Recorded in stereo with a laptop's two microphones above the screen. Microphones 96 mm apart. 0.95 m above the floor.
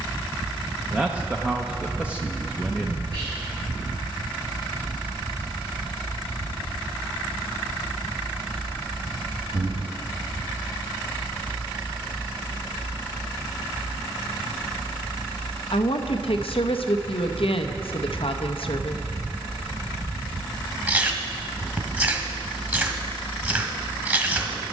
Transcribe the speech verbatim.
That's the house that the seas went in. I want to take service with you again, said the traveling servant.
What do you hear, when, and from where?
0.9 s a man speaking: 10° right (ahead or behind), 0.6 m
3.1 s whispering: 55° right (ahead or behind), 2.5 m
9.5 s breathing: 55° right (ahead or behind), 1.3 m
15.7 s a woman speaking: 70° left (ahead or behind), 0.6 m
20.9 s chewing: 20° right (ahead or behind), 1.5 m